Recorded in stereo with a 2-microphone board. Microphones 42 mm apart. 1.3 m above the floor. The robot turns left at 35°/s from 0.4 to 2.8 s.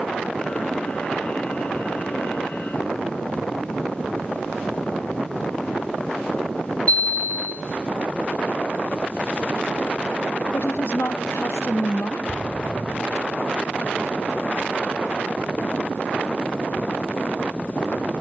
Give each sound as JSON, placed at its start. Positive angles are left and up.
{"t": 6.9, "sound": "a chime", "side_deg": 40, "distance_m": 4.0}
{"t": 10.5, "sound": "a woman speaking", "side_deg": 75, "distance_m": 0.9}
{"t": 12.3, "sound": "an explosion", "side_deg": 25, "distance_m": 4.5}